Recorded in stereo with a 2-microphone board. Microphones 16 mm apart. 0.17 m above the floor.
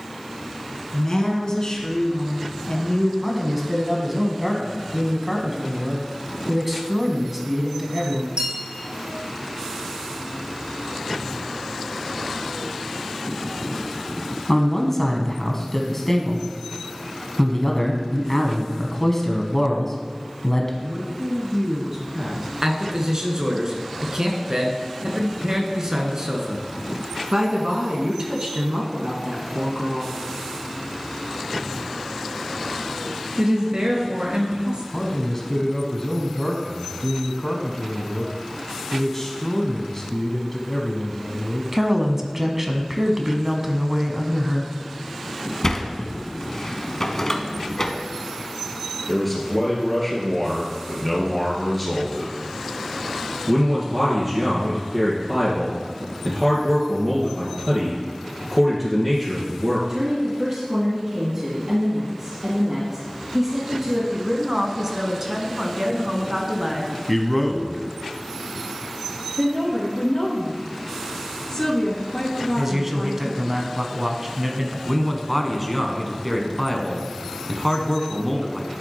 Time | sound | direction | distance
0.9 | a woman speaking | 45° left (ahead or behind) | 1.8 m
3.2 | a man speaking | 5° right (ahead or behind) | 1.5 m
8.4 | a bell | 80° right | 3.5 m
14.5 | a man speaking | 20° left (ahead or behind) | 1.4 m
20.8 | a man speaking | 15° right (ahead or behind) | 1.4 m
22.6 | a man speaking | 40° right (ahead or behind) | 1.9 m
27.3 | a woman speaking | 45° right (ahead or behind) | 2 m
33.4 | a woman speaking | 65° right (ahead or behind) | 3 m
34.9 | a man speaking | 20° left (ahead or behind) | 1.1 m
41.7 | a woman speaking | 20° right (ahead or behind) | 1.0 m
45.6 | a sliding door | 35° left (ahead or behind) | 0.8 m
49.1 | a man speaking | 5° left (ahead or behind) | 3 m
53.5 | a man speaking | 5° right (ahead or behind) | 2.5 m
59.9 | a woman speaking | 35° right (ahead or behind) | 2.5 m
64.1 | a woman speaking | 25° right (ahead or behind) | 1.5 m
67.1 | a man speaking | 5° left (ahead or behind) | 1.1 m
69.4 | a woman speaking | 40° left (ahead or behind) | 2.5 m
72.6 | a man speaking | 25° right (ahead or behind) | 1.1 m
74.8 | a man speaking | 5° left (ahead or behind) | 1.4 m